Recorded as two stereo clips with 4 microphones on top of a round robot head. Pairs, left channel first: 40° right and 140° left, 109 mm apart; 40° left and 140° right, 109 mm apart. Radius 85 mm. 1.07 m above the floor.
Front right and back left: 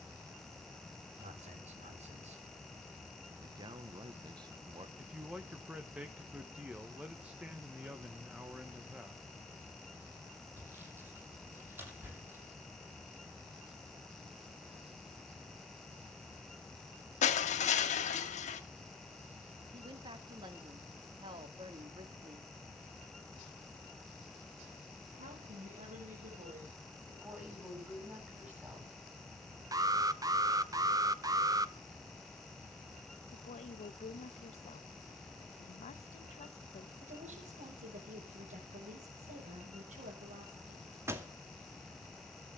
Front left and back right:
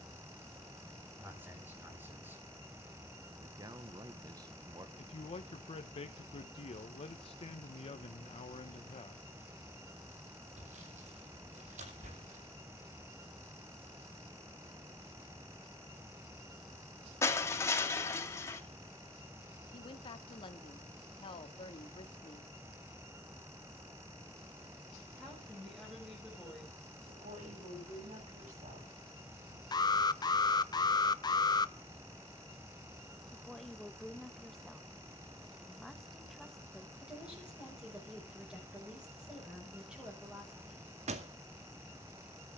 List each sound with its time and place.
1.2 s a man speaking: 150° left, 5 m
3.4 s a man speaking: 175° left, 1.2 m
5.0 s a man speaking: 60° left, 1.3 m
10.6 s sawing: 150° right, 7 m
17.2 s crushing: 25° right, 1.7 m
19.7 s a woman speaking: 85° left, 2 m
25.2 s a woman speaking: 135° left, 5 m
27.1 s a woman speaking: 145° right, 9.5 m
29.7 s an alarm: 85° left, 0.9 m
33.3 s a woman speaking: 45° right, 1.5 m
37.0 s a woman speaking: 140° left, 6 m
41.1 s a pop: 155° right, 2 m